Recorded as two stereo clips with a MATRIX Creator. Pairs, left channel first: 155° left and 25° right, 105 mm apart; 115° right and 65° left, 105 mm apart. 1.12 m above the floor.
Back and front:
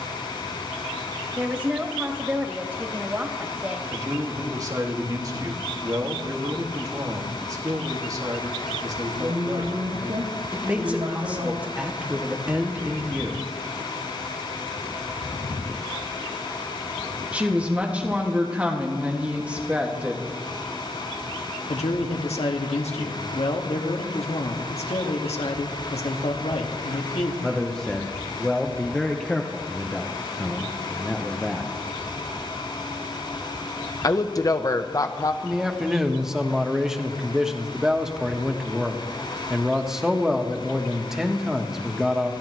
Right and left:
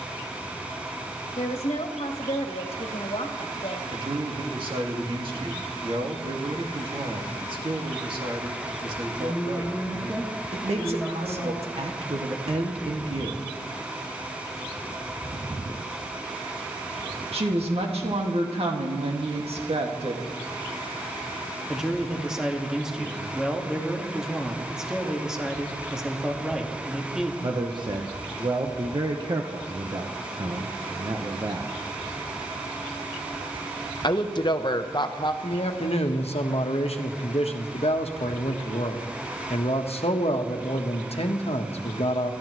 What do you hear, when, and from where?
1.4 s a woman speaking: 95° right, 1.5 m
3.9 s a man speaking: 30° left, 1.9 m
9.2 s a woman speaking: straight ahead, 4.5 m
10.5 s a man speaking: 55° left, 1.9 m
17.3 s a woman speaking: 55° left, 1.9 m
21.7 s a man speaking: 150° left, 1.9 m
27.4 s a man speaking: 75° left, 1.0 m
34.0 s a woman speaking: 150° right, 0.9 m
35.4 s a man speaking: 105° right, 1.2 m